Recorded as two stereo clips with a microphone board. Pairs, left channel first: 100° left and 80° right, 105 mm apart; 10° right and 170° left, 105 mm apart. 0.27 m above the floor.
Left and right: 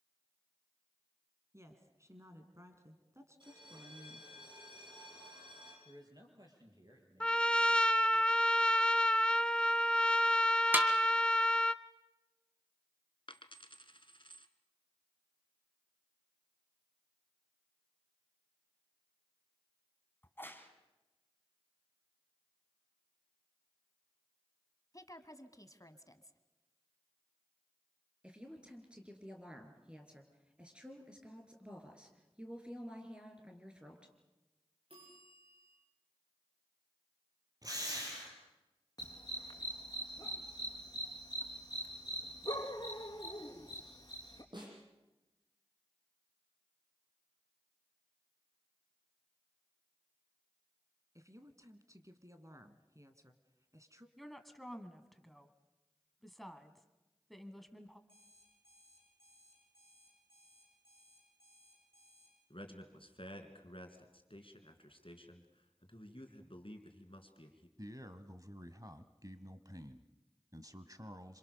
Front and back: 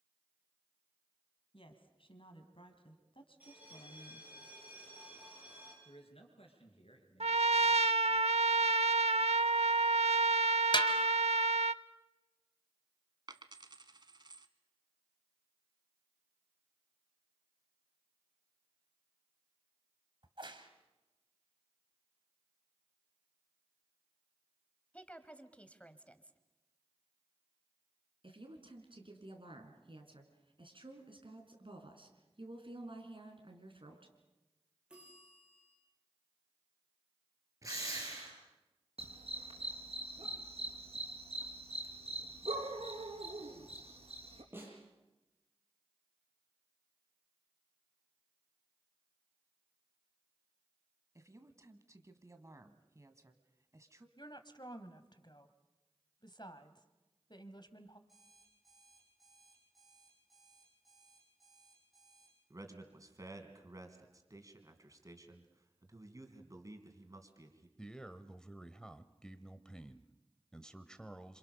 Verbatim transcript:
Yes, she nodded brightly. That's just what I mean. There is no question here, Ignatia said. Take our present case, for instance. If you attempt to give the alarm, he answered, as true as God's above us, you will feel my hand on your throat. If you attempt to give the alarm, he answered, as true... You're not strong enough to go. Besides, the Englishman... The regiment was fed and caressed at station after station until the youth had believed that he must be a hero. The air, though very hot, gave no pain, and Sir Charles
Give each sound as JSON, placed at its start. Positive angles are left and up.
{"t": 1.5, "sound": "a woman speaking", "azimuth_deg": -20, "distance_m": 3.0}
{"t": 3.4, "sound": "a bell", "azimuth_deg": -115, "distance_m": 7.5}
{"t": 5.8, "sound": "a man speaking", "azimuth_deg": -30, "distance_m": 5.5}
{"t": 7.2, "sound": "a trumpet", "azimuth_deg": 180, "distance_m": 0.5}
{"t": 10.7, "sound": "a snare drum", "azimuth_deg": -10, "distance_m": 2.0}
{"t": 13.3, "sound": "a dropped coin", "azimuth_deg": 130, "distance_m": 1.1}
{"t": 20.2, "sound": "a crack", "azimuth_deg": 165, "distance_m": 2.0}
{"t": 24.9, "sound": "a woman speaking", "azimuth_deg": 65, "distance_m": 1.5}
{"t": 28.2, "sound": "a woman speaking", "azimuth_deg": -160, "distance_m": 4.0}
{"t": 34.9, "sound": "a bell", "azimuth_deg": -110, "distance_m": 8.0}
{"t": 37.6, "sound": "a drill", "azimuth_deg": -130, "distance_m": 6.5}
{"t": 39.0, "sound": "a dog barking", "azimuth_deg": 150, "distance_m": 3.5}
{"t": 44.5, "sound": "a snare drum", "azimuth_deg": -120, "distance_m": 7.5}
{"t": 51.1, "sound": "a woman speaking", "azimuth_deg": -135, "distance_m": 1.9}
{"t": 54.2, "sound": "a woman speaking", "azimuth_deg": 10, "distance_m": 1.8}
{"t": 58.1, "sound": "an alarm clock", "azimuth_deg": -100, "distance_m": 9.0}
{"t": 62.5, "sound": "a man speaking", "azimuth_deg": 115, "distance_m": 3.0}
{"t": 67.8, "sound": "a man speaking", "azimuth_deg": -90, "distance_m": 1.2}